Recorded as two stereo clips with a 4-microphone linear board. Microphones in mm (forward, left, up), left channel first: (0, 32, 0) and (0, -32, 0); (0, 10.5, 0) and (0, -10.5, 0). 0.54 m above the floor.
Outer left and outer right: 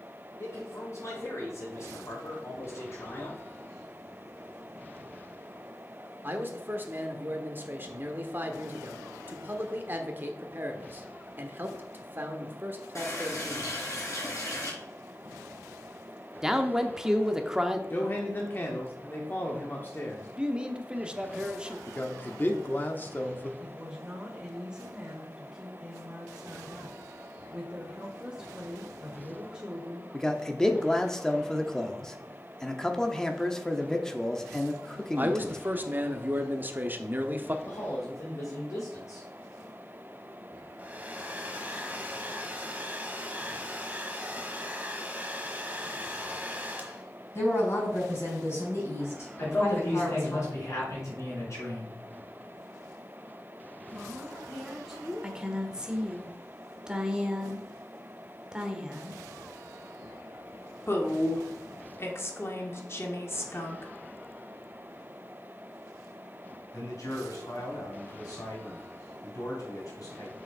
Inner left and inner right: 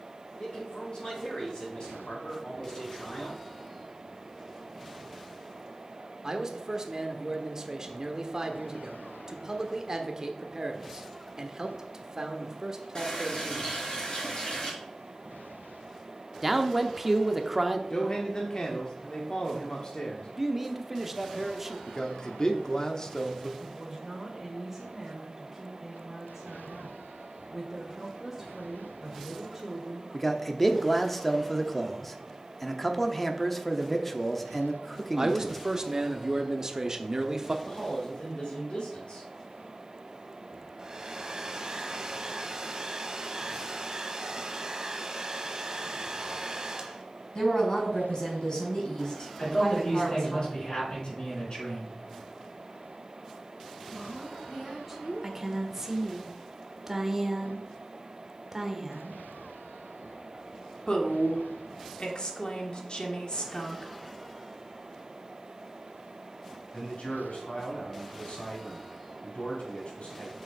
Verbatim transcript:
It confirms my theory, said Mister Harper, almost in triumph. I was the first man of your administration nearly five years ago to publicly advocate preparedness and helped to found the first planetary team. Down went Pew with a cry. Joe handed them candles, and they followed him upstairs. Do you mean to finish that parachute? We got a big Gladstone. It was not an easy matter to keep his mouth side up. With their helpless play of little children. We got a big Gladstone for the clothes, and a couple of hampers for the victuals and the cooking. I was the first man of your administration nearly fucked the hollows within visiting distance. There were a lot of representatives on the East. I felt that these things must be happening to me in a dream. Mom, where are you? I cannot see you. Diane. Diane. Boo! Exclaimed Jimmy Skunk. Then the jurors filed out into the side room, the door to which was tightly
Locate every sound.
0.4 s a man speaking: 50° left (ahead or behind), 5 m
6.2 s a man speaking: 35° right (ahead or behind), 1.1 m
12.9 s a running tap: 50° left (ahead or behind), 5 m
16.4 s a man speaking: 10° right (ahead or behind), 0.7 m
17.9 s a man speaking: 35° left (ahead or behind), 1.1 m
20.4 s a man speaking: 15° right (ahead or behind), 0.9 m
21.9 s a man speaking: 30° left (ahead or behind), 1.0 m
23.6 s a woman speaking: 15° right (ahead or behind), 1.4 m
30.1 s a man speaking: 10° left (ahead or behind), 0.8 m
35.1 s a man speaking: 30° right (ahead or behind), 0.8 m
37.6 s a man speaking: 60° left (ahead or behind), 1.7 m
40.8 s a hair dryer: 25° right (ahead or behind), 1.2 m
47.4 s a woman speaking: 45° left (ahead or behind), 5 m
49.4 s a man speaking: 50° left (ahead or behind), 5 m
53.9 s a woman speaking: 5° right (ahead or behind), 3.5 m
55.2 s a woman speaking: 15° right (ahead or behind), 1.4 m
60.9 s a woman speaking: 40° left (ahead or behind), 1.3 m
66.7 s a man speaking: 70° left (ahead or behind), 4 m